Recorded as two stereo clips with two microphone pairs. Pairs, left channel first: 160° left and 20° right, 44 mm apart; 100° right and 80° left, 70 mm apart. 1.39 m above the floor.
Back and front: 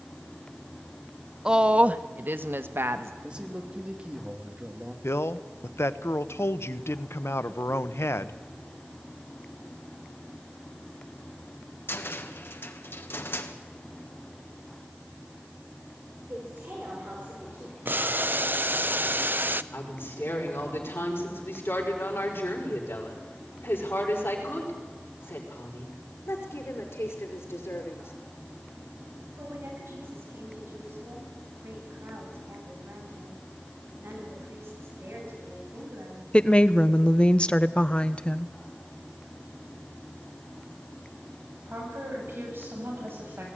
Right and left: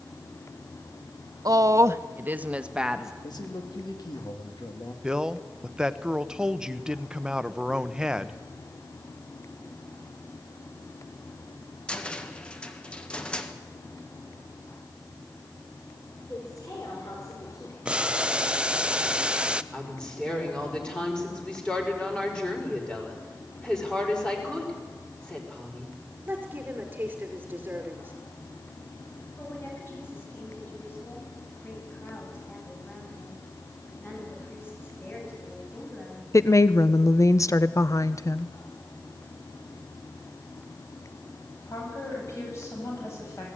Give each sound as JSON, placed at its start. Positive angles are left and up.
{"t": 1.4, "sound": "a woman speaking", "azimuth_deg": 50, "distance_m": 0.8}
{"t": 3.2, "sound": "a man speaking", "azimuth_deg": -90, "distance_m": 2.5}
{"t": 5.0, "sound": "a man speaking", "azimuth_deg": 160, "distance_m": 0.8}
{"t": 11.9, "sound": "a cupboard door", "azimuth_deg": -175, "distance_m": 1.5}
{"t": 16.3, "sound": "a woman speaking", "azimuth_deg": -60, "distance_m": 6.0}
{"t": 17.9, "sound": "boiling", "azimuth_deg": 10, "distance_m": 0.6}
{"t": 19.7, "sound": "a woman speaking", "azimuth_deg": -175, "distance_m": 5.5}
{"t": 26.3, "sound": "a woman speaking", "azimuth_deg": 145, "distance_m": 5.0}
{"t": 29.4, "sound": "a woman speaking", "azimuth_deg": -40, "distance_m": 8.5}
{"t": 36.3, "sound": "a woman speaking", "azimuth_deg": -140, "distance_m": 0.8}
{"t": 41.6, "sound": "a woman speaking", "azimuth_deg": -50, "distance_m": 9.5}